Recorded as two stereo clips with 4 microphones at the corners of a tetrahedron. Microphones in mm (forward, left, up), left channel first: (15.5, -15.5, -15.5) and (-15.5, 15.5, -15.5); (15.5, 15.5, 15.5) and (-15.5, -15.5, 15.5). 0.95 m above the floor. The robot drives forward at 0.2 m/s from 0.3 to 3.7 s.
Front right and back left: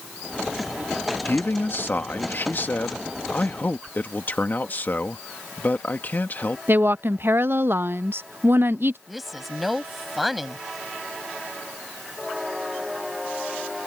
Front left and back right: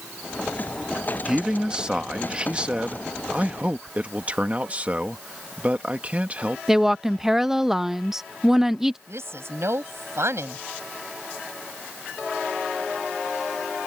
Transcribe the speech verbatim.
Heaving a sigh, she said, "I hope it will turn out so, but I can't help." They walked in parallel lines, one on each. This is no funning.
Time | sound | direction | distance
1.2 | a man speaking | 65° right | ?
6.7 | a woman speaking | 145° left | ?
9.1 | a woman speaking | 140° right | ?